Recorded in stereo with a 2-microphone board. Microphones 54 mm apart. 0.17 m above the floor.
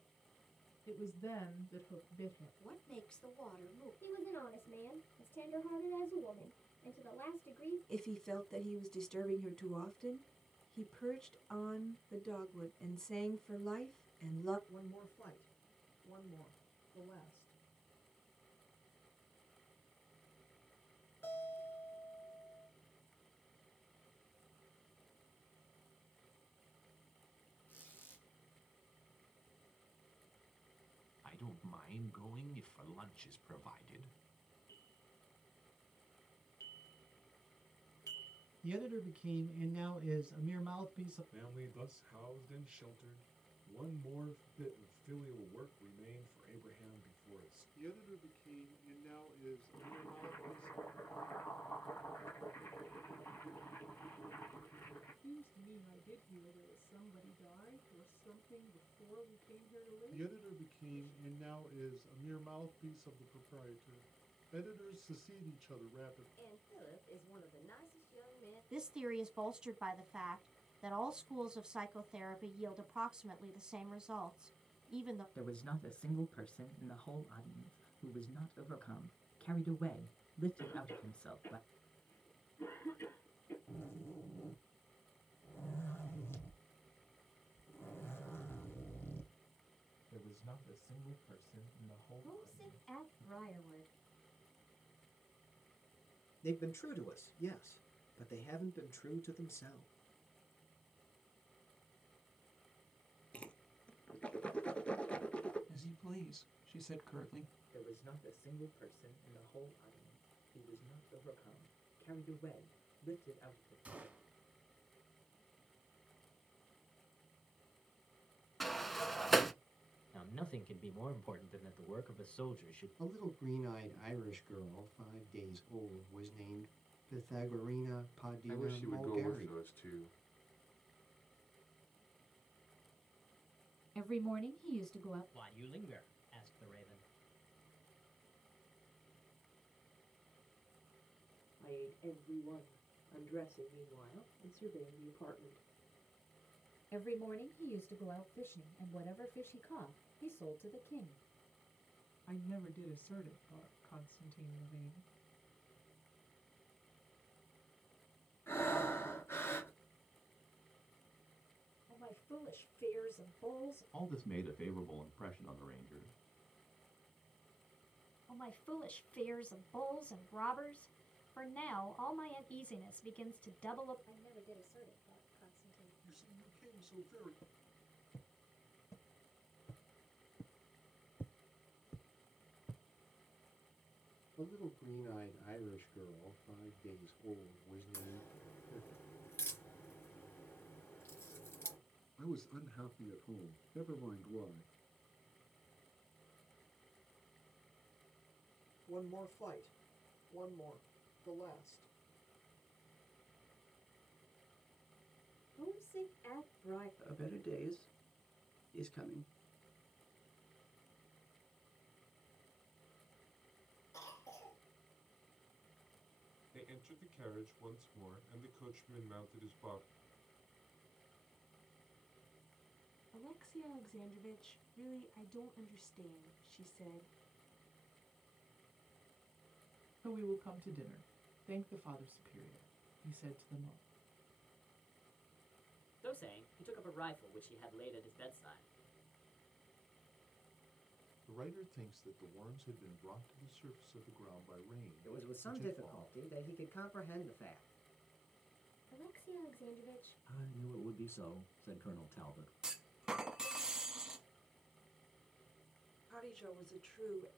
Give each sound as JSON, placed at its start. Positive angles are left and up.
{"t": 0.9, "sound": "a woman speaking", "side_deg": 70, "distance_m": 4.0}
{"t": 2.6, "sound": "a woman speaking", "side_deg": 15, "distance_m": 1.5}
{"t": 4.0, "sound": "a woman speaking", "side_deg": 40, "distance_m": 2.5}
{"t": 7.9, "sound": "a woman speaking", "side_deg": 10, "distance_m": 1.2}
{"t": 14.7, "sound": "a woman speaking", "side_deg": 35, "distance_m": 2.5}
{"t": 21.2, "sound": "a guitar", "side_deg": 45, "distance_m": 2.5}
{"t": 27.7, "sound": "a squeak", "side_deg": 40, "distance_m": 1.2}
{"t": 31.2, "sound": "a man speaking", "side_deg": 20, "distance_m": 1.1}
{"t": 34.7, "sound": "a bell", "side_deg": 70, "distance_m": 3.0}
{"t": 38.6, "sound": "a man speaking", "side_deg": -20, "distance_m": 1.7}
{"t": 41.3, "sound": "a man speaking", "side_deg": -15, "distance_m": 1.5}
{"t": 47.8, "sound": "a man speaking", "side_deg": 20, "distance_m": 1.9}
{"t": 49.7, "sound": "boiling", "side_deg": 50, "distance_m": 3.0}
{"t": 55.2, "sound": "a woman speaking", "side_deg": 45, "distance_m": 3.0}
{"t": 60.1, "sound": "a man speaking", "side_deg": 0, "distance_m": 1.4}
{"t": 66.4, "sound": "a woman speaking", "side_deg": 50, "distance_m": 2.0}
{"t": 68.7, "sound": "a woman speaking", "side_deg": -15, "distance_m": 1.0}
{"t": 75.3, "sound": "a man speaking", "side_deg": 20, "distance_m": 1.8}
{"t": 80.6, "sound": "a cough", "side_deg": 40, "distance_m": 3.0}
{"t": 83.7, "sound": "a zipper", "side_deg": 50, "distance_m": 2.5}
{"t": 90.1, "sound": "a man speaking", "side_deg": 70, "distance_m": 3.5}
{"t": 92.2, "sound": "a woman speaking", "side_deg": 5, "distance_m": 1.1}
{"t": 96.4, "sound": "a man speaking", "side_deg": 55, "distance_m": 2.0}
{"t": 103.3, "sound": "a whoosh", "side_deg": 25, "distance_m": 0.9}
{"t": 105.7, "sound": "a woman speaking", "side_deg": 5, "distance_m": 1.2}
{"t": 107.7, "sound": "a man speaking", "side_deg": 55, "distance_m": 2.5}
{"t": 113.8, "sound": "a gunshot", "side_deg": -25, "distance_m": 1.7}
{"t": 118.6, "sound": "a sliding door", "side_deg": 0, "distance_m": 0.6}
{"t": 120.1, "sound": "a man speaking", "side_deg": 20, "distance_m": 1.2}
{"t": 123.0, "sound": "a man speaking", "side_deg": 5, "distance_m": 1.6}
{"t": 128.5, "sound": "a man speaking", "side_deg": 40, "distance_m": 2.0}
{"t": 133.9, "sound": "a woman speaking", "side_deg": 10, "distance_m": 1.8}
{"t": 135.3, "sound": "a man speaking", "side_deg": 15, "distance_m": 1.4}
{"t": 141.6, "sound": "a woman speaking", "side_deg": 60, "distance_m": 2.0}
{"t": 146.9, "sound": "a woman speaking", "side_deg": 45, "distance_m": 3.0}
{"t": 152.3, "sound": "a woman speaking", "side_deg": 30, "distance_m": 1.5}
{"t": 158.5, "sound": "breathing", "side_deg": 50, "distance_m": 1.7}
{"t": 161.9, "sound": "a woman speaking", "side_deg": 50, "distance_m": 3.5}
{"t": 163.9, "sound": "a man speaking", "side_deg": 20, "distance_m": 1.3}
{"t": 168.3, "sound": "a woman speaking", "side_deg": 25, "distance_m": 1.1}
{"t": 174.1, "sound": "a woman speaking", "side_deg": 65, "distance_m": 3.5}
{"t": 176.0, "sound": "a man speaking", "side_deg": -5, "distance_m": 1.8}
{"t": 177.4, "sound": "footsteps", "side_deg": 70, "distance_m": 2.5}
{"t": 184.4, "sound": "a man speaking", "side_deg": 40, "distance_m": 1.9}
{"t": 187.9, "sound": "a crack", "side_deg": 50, "distance_m": 3.0}
{"t": 192.2, "sound": "a man speaking", "side_deg": 10, "distance_m": 1.4}
{"t": 198.9, "sound": "a woman speaking", "side_deg": 70, "distance_m": 3.5}
{"t": 205.6, "sound": "a woman speaking", "side_deg": 55, "distance_m": 2.5}
{"t": 207.0, "sound": "a man speaking", "side_deg": 15, "distance_m": 1.3}
{"t": 213.9, "sound": "a cough", "side_deg": 70, "distance_m": 3.0}
{"t": 216.5, "sound": "a man speaking", "side_deg": -15, "distance_m": 1.7}
{"t": 223.1, "sound": "a woman speaking", "side_deg": 10, "distance_m": 1.3}
{"t": 230.0, "sound": "a woman speaking", "side_deg": -35, "distance_m": 1.4}
{"t": 236.0, "sound": "a man speaking", "side_deg": 30, "distance_m": 1.7}
{"t": 241.3, "sound": "a man speaking", "side_deg": -5, "distance_m": 1.3}
{"t": 245.0, "sound": "a man speaking", "side_deg": 40, "distance_m": 1.6}
{"t": 248.9, "sound": "a woman speaking", "side_deg": 40, "distance_m": 2.5}
{"t": 250.3, "sound": "a man speaking", "side_deg": 50, "distance_m": 1.5}
{"t": 252.6, "sound": "a clunk", "side_deg": -10, "distance_m": 0.9}
{"t": 256.1, "sound": "a woman speaking", "side_deg": 10, "distance_m": 2.0}